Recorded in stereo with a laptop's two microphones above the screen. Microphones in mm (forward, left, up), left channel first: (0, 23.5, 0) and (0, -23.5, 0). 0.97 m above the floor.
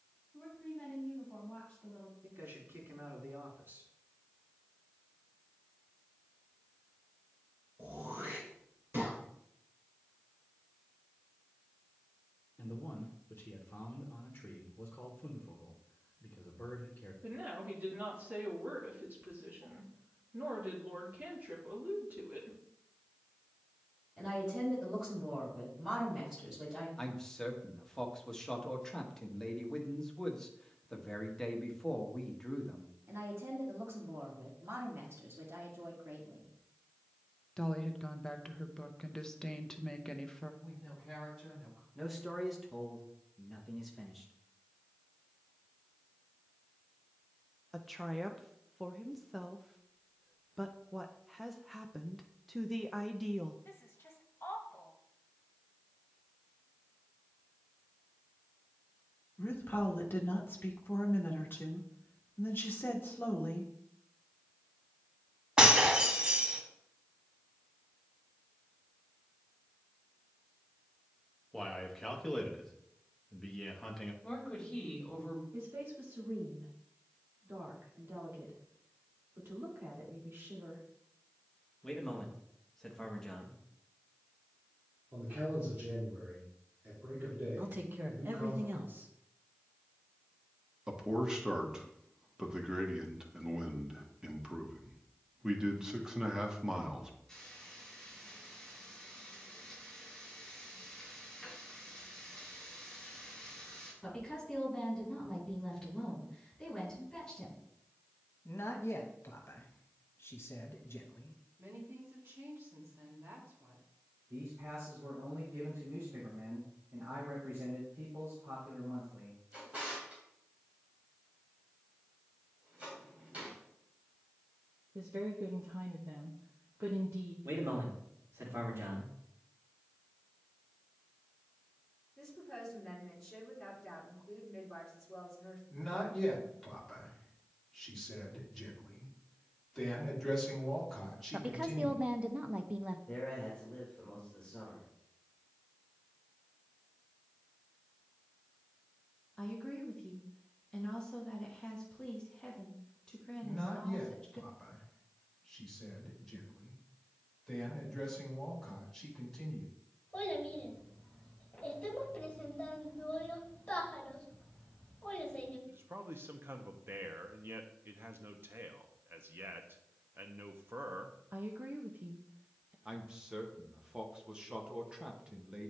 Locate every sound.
0.3 s a woman speaking: 25° left (ahead or behind), 2 m
2.2 s a man speaking: 55° right (ahead or behind), 2.5 m
7.8 s throat clearing: 50° right (ahead or behind), 2.5 m
12.6 s a man speaking: 45° left (ahead or behind), 1.1 m
17.2 s a woman speaking: 45° right (ahead or behind), 1.5 m
24.2 s a woman speaking: 10° right (ahead or behind), 3 m
27.0 s a man speaking: 10° left (ahead or behind), 1.2 m
33.1 s a woman speaking: 65° right (ahead or behind), 1.9 m
37.6 s a woman speaking: 10° left (ahead or behind), 0.8 m
40.6 s a woman speaking: 10° right (ahead or behind), 3 m
42.0 s a man speaking: centre (ahead or behind), 1.0 m
47.7 s a woman speaking: centre (ahead or behind), 0.5 m
53.6 s a woman speaking: 60° left (ahead or behind), 1.1 m
59.4 s a woman speaking: 50° left (ahead or behind), 0.9 m
65.6 s breaking glass: 20° right (ahead or behind), 1.3 m
71.5 s a man speaking: 5° left (ahead or behind), 0.9 m
74.2 s a woman speaking: 15° left (ahead or behind), 2 m
75.5 s a woman speaking: 60° right (ahead or behind), 1.9 m
81.8 s a man speaking: 10° left (ahead or behind), 1.1 m
85.1 s a man speaking: 40° right (ahead or behind), 2.5 m
87.6 s a man speaking: 45° right (ahead or behind), 1.2 m
90.9 s a man speaking: 15° right (ahead or behind), 1.2 m
97.3 s frying: 10° left (ahead or behind), 3.5 m
104.0 s a woman speaking: 10° left (ahead or behind), 3.5 m
108.5 s a man speaking: 65° left (ahead or behind), 1.1 m
111.6 s a woman speaking: 75° right (ahead or behind), 2.5 m
114.3 s a man speaking: 60° right (ahead or behind), 2.5 m
119.5 s a drawer: 30° right (ahead or behind), 3 m
125.0 s a woman speaking: 65° right (ahead or behind), 0.9 m
127.4 s a man speaking: 70° right (ahead or behind), 2.5 m
132.2 s a woman speaking: 5° left (ahead or behind), 2.5 m
135.7 s a man speaking: 5° left (ahead or behind), 2 m
141.3 s a woman speaking: 30° right (ahead or behind), 0.8 m
143.1 s a man speaking: 25° left (ahead or behind), 1.5 m
149.4 s a woman speaking: 20° left (ahead or behind), 0.9 m
153.4 s a man speaking: centre (ahead or behind), 3.5 m
160.1 s a child speaking: 25° left (ahead or behind), 1.7 m
165.7 s a man speaking: 55° right (ahead or behind), 0.9 m
171.3 s a woman speaking: 45° right (ahead or behind), 0.7 m
172.8 s a man speaking: 20° right (ahead or behind), 0.9 m